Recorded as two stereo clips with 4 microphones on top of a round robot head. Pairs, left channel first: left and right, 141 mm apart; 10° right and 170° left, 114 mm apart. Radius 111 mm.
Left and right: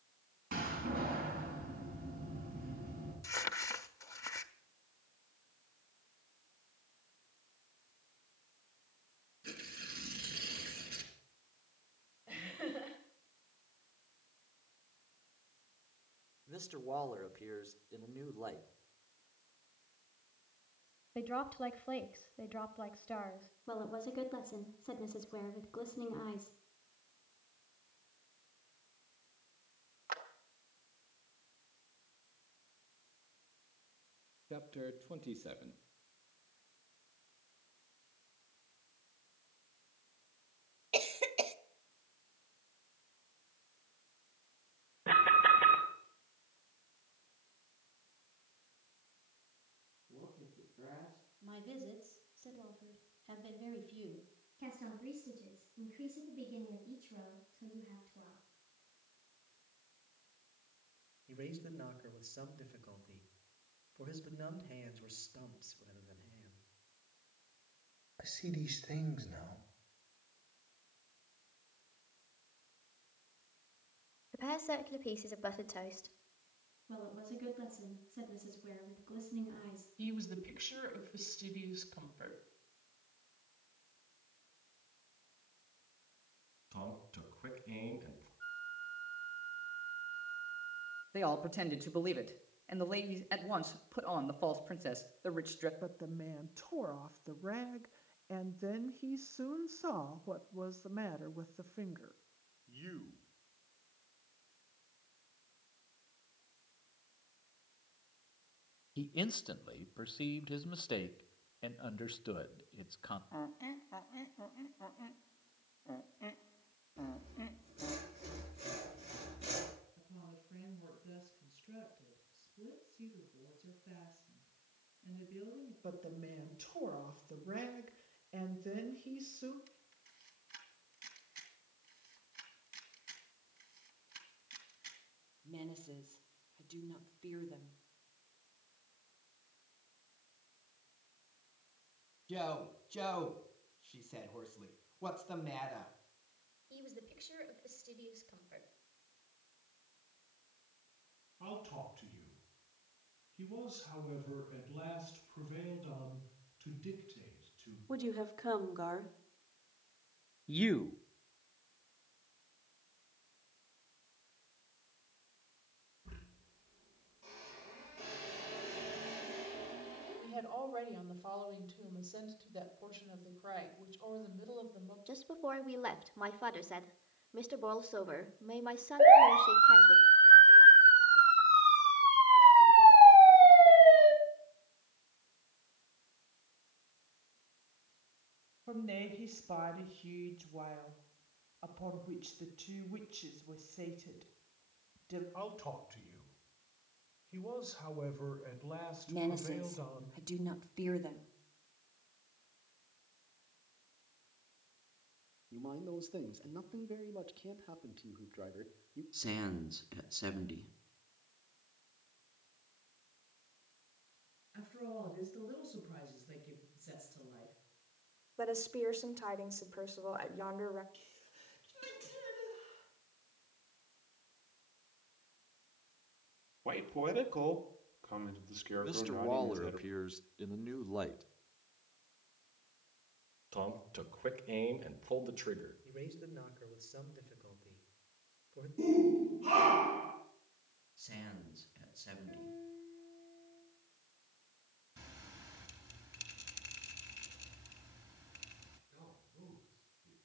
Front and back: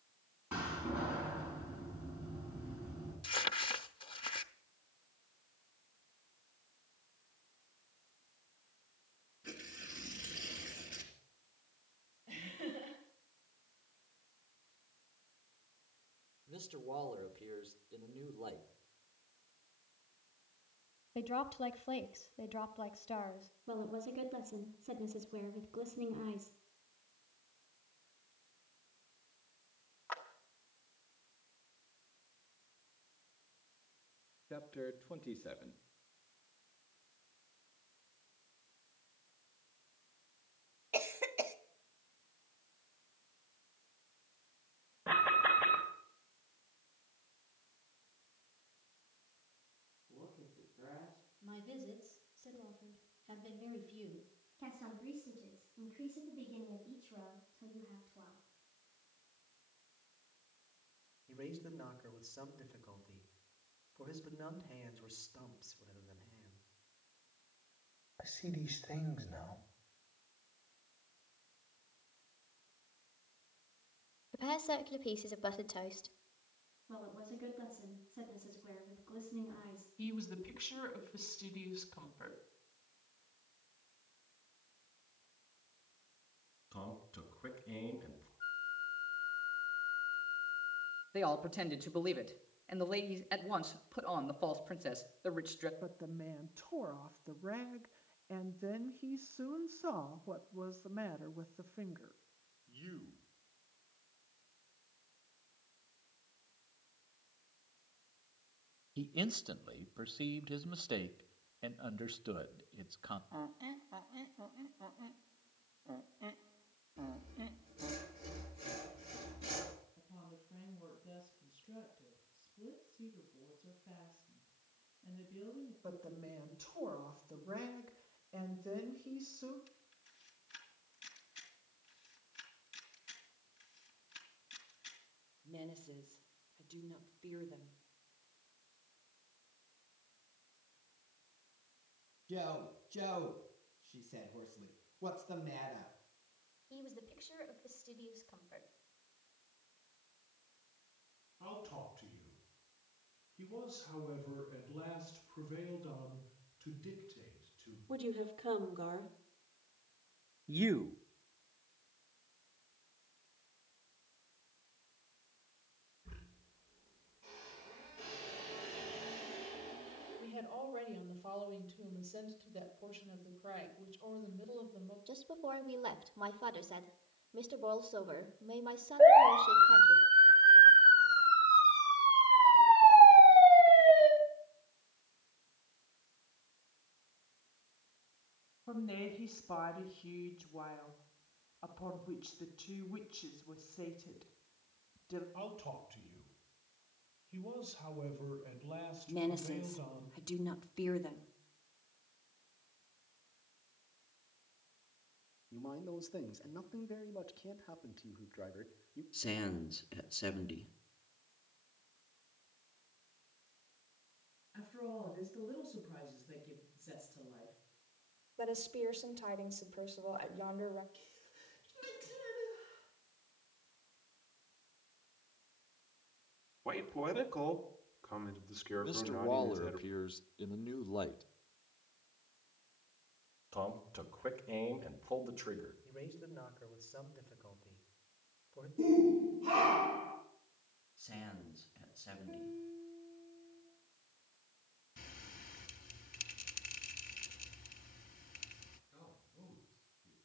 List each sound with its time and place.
0.5 s a door slam: 110° right, 4.5 m
3.2 s crumpling: 25° left, 0.8 m
9.4 s tearing paper: 110° right, 2.5 m
12.3 s laughter: 165° right, 3 m
16.5 s a man speaking: 160° right, 1.7 m
21.1 s a woman speaking: 10° left, 0.9 m
23.7 s a woman speaking: 165° left, 1.6 m
30.1 s a clap: 90° right, 1.2 m
34.5 s a man speaking: 85° right, 0.9 m
40.9 s a cough: 120° right, 0.9 m
45.1 s an alarm: 115° right, 3 m
50.1 s a man speaking: 130° right, 9 m
51.4 s a woman speaking: 140° right, 4 m
54.6 s a woman speaking: 110° right, 5.5 m
61.3 s a man speaking: 100° right, 2.5 m
68.2 s a man speaking: 85° right, 1.9 m
74.3 s a woman speaking: 20° left, 1.0 m
76.9 s a woman speaking: 110° right, 8 m
80.0 s a woman speaking: 75° right, 3 m
86.7 s a man speaking: 75° right, 4 m
88.4 s a flute: straight ahead, 1.0 m
91.1 s a man speaking: 125° right, 1.3 m
95.8 s a woman speaking: 140° right, 0.7 m
102.7 s a man speaking: 150° right, 1.5 m
109.0 s a man speaking: 135° left, 0.8 m
113.3 s a squeak: 145° left, 0.7 m
117.0 s sawing: 135° right, 6 m
120.0 s a woman speaking: 80° right, 8 m
125.8 s a woman speaking: 120° right, 3 m
129.7 s a camera shutter: 65° right, 2 m
135.4 s a woman speaking: 140° right, 2 m
142.3 s a man speaking: straight behind, 4 m
146.7 s a woman speaking: 80° right, 2.5 m
151.4 s a man speaking: 130° right, 9 m
157.9 s a woman speaking: 155° right, 1.7 m
160.5 s a man speaking: 165° left, 0.6 m
166.1 s a squeak: 135° right, 8.5 m
170.2 s a woman speaking: 150° right, 3.5 m
175.1 s a woman speaking: 170° right, 1.5 m
179.0 s a siren: 115° right, 5 m; by 184.1 s 140° right, 8 m
188.7 s a woman speaking: 55° right, 1.5 m
195.3 s a man speaking: 160° right, 3 m
199.1 s a woman speaking: 40° right, 1.5 m
205.5 s a man speaking: 55° right, 1.2 m
209.1 s a man speaking: 40° right, 1.5 m
214.5 s a woman speaking: 90° right, 8.5 m
218.4 s a woman speaking: 160° right, 1.8 m
220.9 s a sneeze: 135° right, 8.5 m
226.7 s a man speaking: 105° right, 1.9 m
228.8 s a man speaking: 5° right, 0.8 m
233.5 s a man speaking: 115° right, 1.9 m
235.8 s a man speaking: 85° right, 2.5 m
238.8 s a shout: 135° right, 6 m
241.0 s a man speaking: 90° right, 4.5 m
242.3 s a piano: 80° right, 6 m
245.0 s a bell: 15° right, 0.8 m
248.9 s a man speaking: 95° right, 9 m